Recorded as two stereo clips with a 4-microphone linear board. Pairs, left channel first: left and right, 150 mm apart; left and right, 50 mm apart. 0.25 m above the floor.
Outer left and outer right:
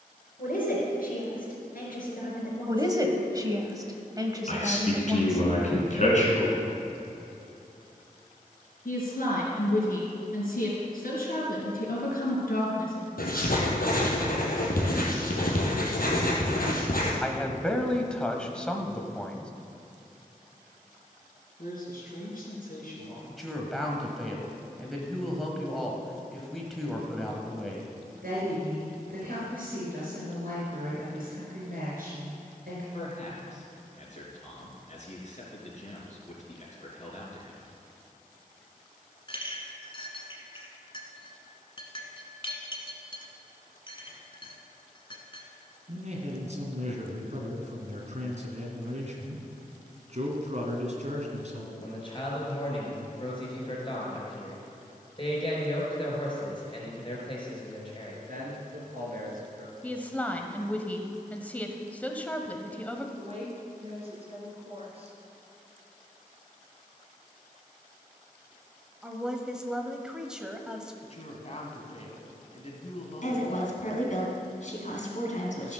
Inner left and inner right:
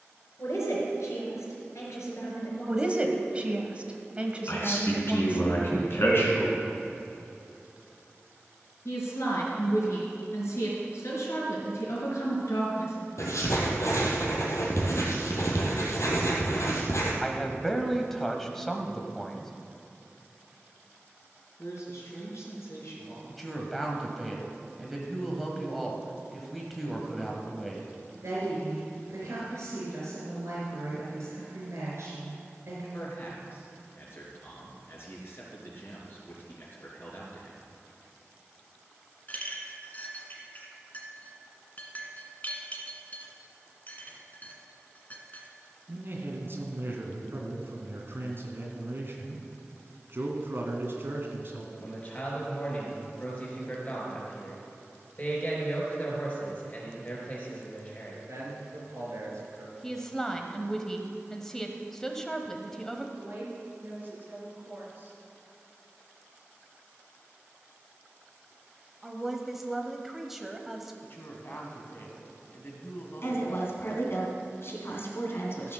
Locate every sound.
0.4 s a woman speaking: 75° left (ahead or behind), 4.5 m
2.7 s a woman speaking: 25° right (ahead or behind), 1.3 m
4.5 s a man speaking: 55° left (ahead or behind), 3.5 m
8.8 s a woman speaking: 70° left (ahead or behind), 4 m
13.2 s writing: 75° left (ahead or behind), 2.5 m
17.2 s a man speaking: 5° left (ahead or behind), 1.0 m
21.6 s a man speaking: 70° left (ahead or behind), 4 m
23.3 s a woman speaking: centre (ahead or behind), 1.2 m
28.2 s a woman speaking: 70° right (ahead or behind), 4 m
32.9 s a man speaking: 50° left (ahead or behind), 3 m
39.3 s a clink: 35° left (ahead or behind), 1.6 m
45.9 s a man speaking: 50° right (ahead or behind), 2 m
51.8 s a man speaking: 35° left (ahead or behind), 3.5 m
58.3 s a man speaking: 65° right (ahead or behind), 3.5 m
59.8 s a woman speaking: 10° left (ahead or behind), 0.9 m
63.1 s a woman speaking: 40° right (ahead or behind), 2.5 m
69.0 s a woman speaking: 5° right (ahead or behind), 0.9 m
71.0 s a woman speaking: 50° left (ahead or behind), 2 m
73.2 s a woman speaking: 55° left (ahead or behind), 2.5 m